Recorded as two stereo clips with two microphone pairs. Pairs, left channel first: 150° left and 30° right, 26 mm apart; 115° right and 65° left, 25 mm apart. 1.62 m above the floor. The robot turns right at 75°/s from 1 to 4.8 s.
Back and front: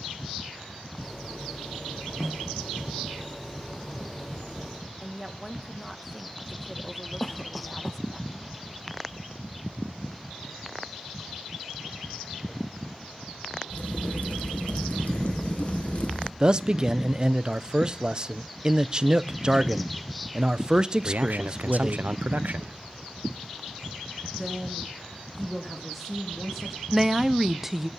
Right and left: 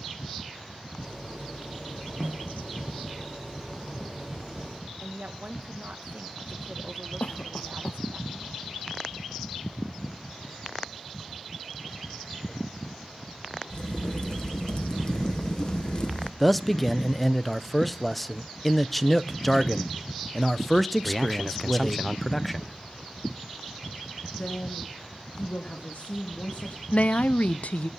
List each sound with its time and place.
2.2 s a snare drum: 60° left, 1.1 m; by 2.5 s 80° left, 1.1 m
5.0 s a woman speaking: 65° left, 1.7 m
7.2 s a cough: 135° right, 0.7 m
13.7 s a crack: 170° right, 1.4 m
16.4 s a man speaking: 40° right, 0.5 m
21.1 s a man speaking: 30° right, 0.7 m
24.4 s a woman speaking: 120° right, 2 m
26.9 s a woman speaking: 105° right, 0.6 m